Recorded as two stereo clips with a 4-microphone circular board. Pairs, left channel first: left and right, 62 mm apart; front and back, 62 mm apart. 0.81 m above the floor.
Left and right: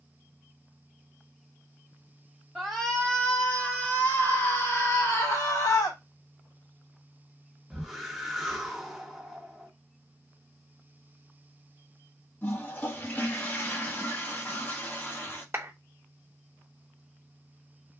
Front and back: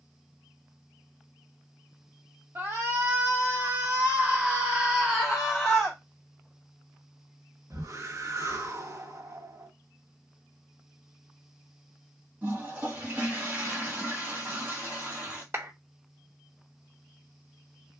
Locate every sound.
2.5 s a shout: straight behind, 1.3 m; by 6.0 s 95° left, 2 m
7.7 s a whoosh: 175° right, 0.8 m
12.4 s a toilet flushing: 130° left, 1.1 m
15.5 s a clap: 140° right, 1.0 m